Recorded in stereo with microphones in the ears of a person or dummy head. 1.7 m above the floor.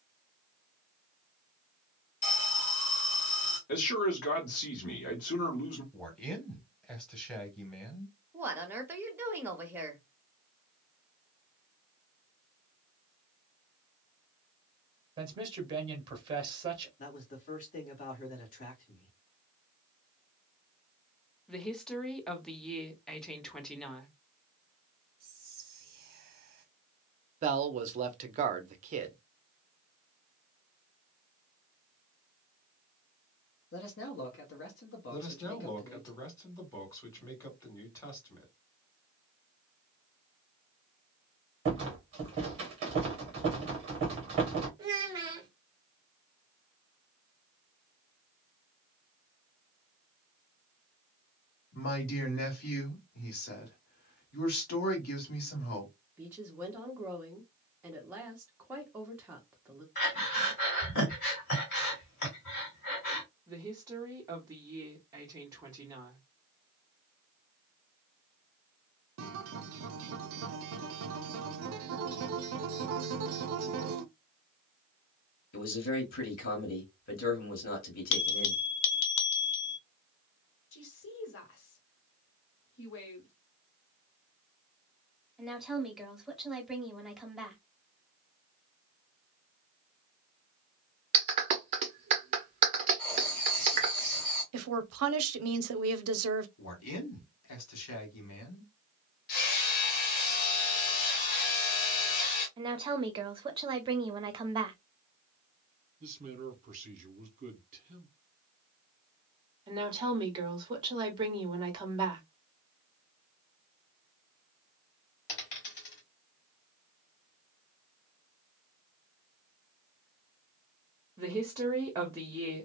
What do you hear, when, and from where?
2.2 s an alarm: 35° left (ahead or behind), 1.2 m
3.7 s a man speaking: 55° left (ahead or behind), 1.0 m
5.9 s a man speaking: 5° left (ahead or behind), 1.1 m
8.3 s a woman speaking: 15° right (ahead or behind), 0.9 m
15.2 s a man speaking: 30° right (ahead or behind), 1.3 m
17.0 s a man speaking: 40° left (ahead or behind), 1.2 m
21.5 s a woman speaking: 5° left (ahead or behind), 0.7 m
25.2 s whispering: 55° right (ahead or behind), 0.8 m
27.4 s a man speaking: 40° right (ahead or behind), 0.6 m
33.7 s a man speaking: 50° left (ahead or behind), 0.8 m
35.1 s a man speaking: 15° left (ahead or behind), 1.7 m
41.6 s a rattle: 35° right (ahead or behind), 0.8 m
44.8 s a child speaking: 20° right (ahead or behind), 0.9 m
51.7 s a man speaking: 50° left (ahead or behind), 1.2 m
56.2 s a woman speaking: 10° right (ahead or behind), 0.7 m
60.0 s breathing: 40° left (ahead or behind), 1.8 m
63.5 s a woman speaking: 20° right (ahead or behind), 0.8 m
69.2 s a guitar: 75° right (ahead or behind), 0.5 m
75.5 s a man speaking: 85° left, 1.2 m
78.1 s a bell: 65° left (ahead or behind), 0.6 m
80.7 s a woman speaking: 65° left (ahead or behind), 1.2 m
85.4 s a woman speaking: centre (ahead or behind), 1.3 m
91.1 s a clap: 35° right (ahead or behind), 0.5 m
93.0 s writing: 5° left (ahead or behind), 0.9 m
94.5 s a woman speaking: 85° right, 0.5 m
96.6 s a man speaking: 75° left (ahead or behind), 1.3 m
99.3 s hammering: 50° left (ahead or behind), 1.1 m
102.6 s a woman speaking: 25° right (ahead or behind), 0.5 m
106.0 s a man speaking: 45° right (ahead or behind), 1.2 m
109.7 s a woman speaking: 30° right (ahead or behind), 1.0 m
115.3 s a dropped coin: 40° left (ahead or behind), 1.5 m
121.2 s a woman speaking: 15° right (ahead or behind), 0.6 m